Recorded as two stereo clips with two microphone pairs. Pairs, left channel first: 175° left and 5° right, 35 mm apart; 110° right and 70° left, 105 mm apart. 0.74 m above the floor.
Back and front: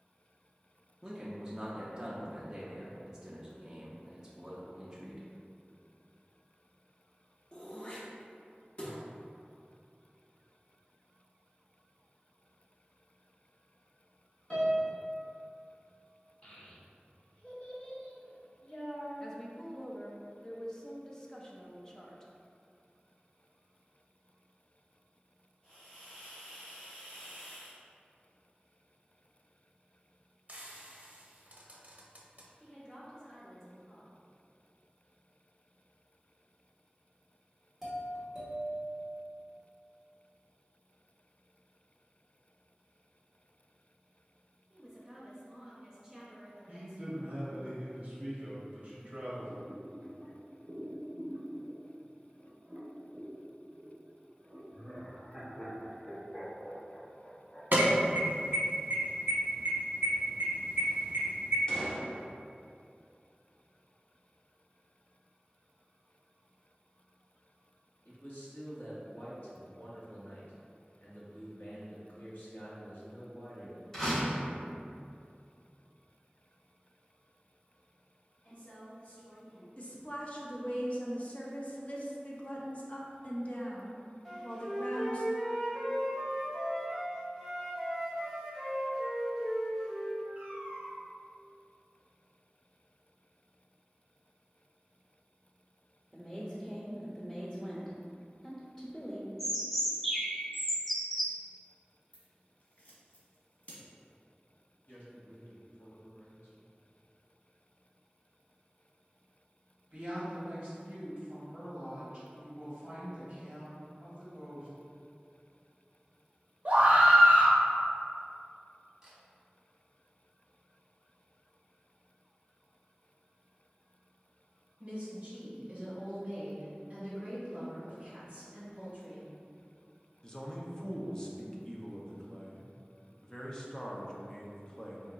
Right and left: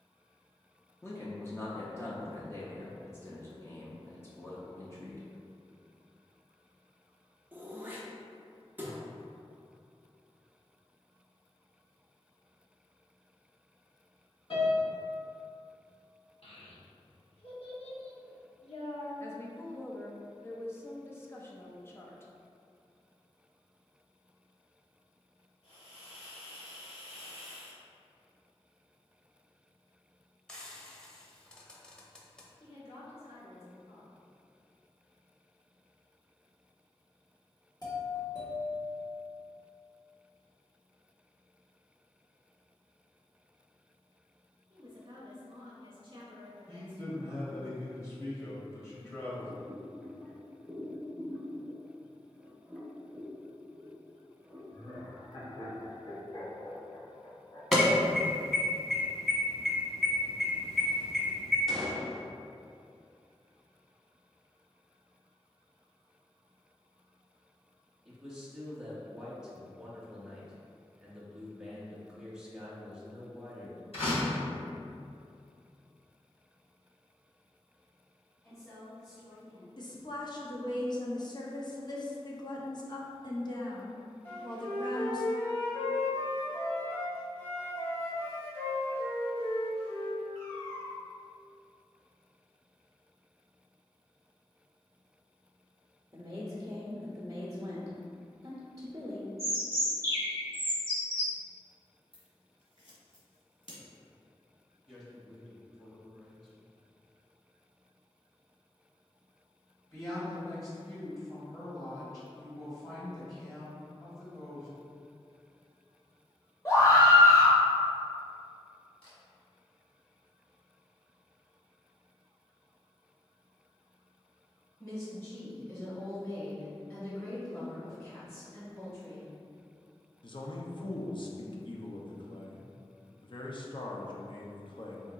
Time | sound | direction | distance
1.0 | a man speaking | 65° right | 0.6 m
7.5 | throat clearing | 135° left | 0.8 m
14.5 | a piano | 120° right | 1.7 m
16.4 | a child speaking | 135° right | 1.0 m
19.2 | a woman speaking | 145° right | 0.6 m
25.6 | a hiss | 120° right | 1.8 m
30.5 | frying | 30° right | 0.6 m
32.6 | a woman speaking | 115° right | 1.5 m
37.8 | a doorbell | 85° right | 1.5 m
44.7 | a woman speaking | 75° left | 0.8 m
46.7 | a man speaking | 50° right | 1.5 m
49.7 | boiling | 40° right | 1.6 m
54.7 | laughter | 120° right | 1.2 m
57.7 | an alarm | 20° right | 0.9 m
61.7 | a gunshot | 165° left | 0.8 m
68.0 | a man speaking | 155° left | 1.2 m
73.9 | a door slam | 105° right | 1.9 m
78.4 | a woman speaking | 175° right | 1.6 m
79.8 | a woman speaking | 145° right | 0.8 m
84.2 | a flute | 105° right | 0.9 m
90.3 | a cat meowing | 40° right | 1.2 m
96.1 | a woman speaking | 120° left | 1.0 m
99.4 | a bird | 110° left | 1.2 m
102.1 | scissors | 140° right | 1.6 m
104.9 | a man speaking | 170° left | 1.4 m
109.9 | a woman speaking | 55° right | 2.0 m
116.7 | a scream | 50° right | 1.1 m
119.0 | a camera shutter | 75° right | 1.2 m
124.8 | a woman speaking | 45° right | 1.9 m
130.2 | a man speaking | 125° right | 0.7 m